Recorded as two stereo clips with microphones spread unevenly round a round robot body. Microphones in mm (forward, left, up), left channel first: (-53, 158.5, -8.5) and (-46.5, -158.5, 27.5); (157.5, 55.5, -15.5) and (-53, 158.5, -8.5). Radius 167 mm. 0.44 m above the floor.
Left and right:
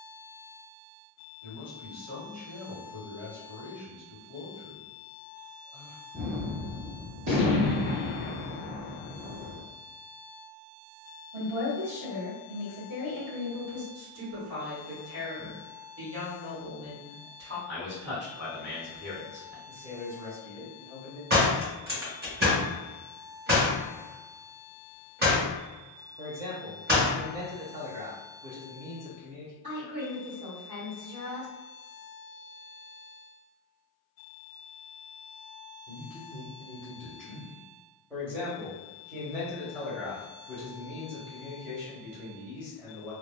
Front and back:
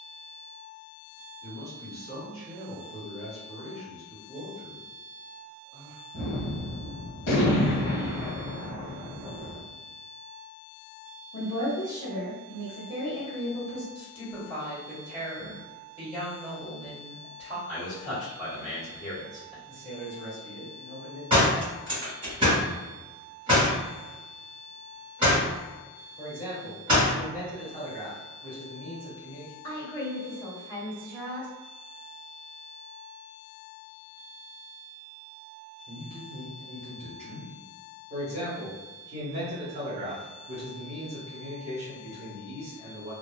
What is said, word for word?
There must be some channel for their aspirations to flow through. Ah, When boiled with sugar, it makes a very agreeable pres- Stupefied with terror, the young nobleman tossed I was touched by the man's appearance. The sailors rescued it and opened it. For example, he invented the telegraph, which is the means of communicating. I agree with this old friend, Mister Gerard. Can you give me anything to drink? For example, he invented the telegraph, which is the means of communication between the East and the West.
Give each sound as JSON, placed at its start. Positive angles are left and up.
{"t": 1.4, "sound": "a man speaking", "azimuth_deg": -50, "distance_m": 1.6}
{"t": 6.1, "sound": "a gunshot", "azimuth_deg": -45, "distance_m": 0.8}
{"t": 11.3, "sound": "a woman speaking", "azimuth_deg": -90, "distance_m": 1.3}
{"t": 13.9, "sound": "a woman speaking", "azimuth_deg": -105, "distance_m": 1.5}
{"t": 17.7, "sound": "a man speaking", "azimuth_deg": -20, "distance_m": 1.4}
{"t": 19.7, "sound": "a man speaking", "azimuth_deg": -85, "distance_m": 1.5}
{"t": 21.3, "sound": "a door slam", "azimuth_deg": -140, "distance_m": 1.0}
{"t": 26.2, "sound": "a man speaking", "azimuth_deg": -75, "distance_m": 1.5}
{"t": 29.6, "sound": "a woman speaking", "azimuth_deg": -75, "distance_m": 1.7}
{"t": 35.9, "sound": "a man speaking", "azimuth_deg": 170, "distance_m": 1.4}
{"t": 38.1, "sound": "a man speaking", "azimuth_deg": 180, "distance_m": 0.9}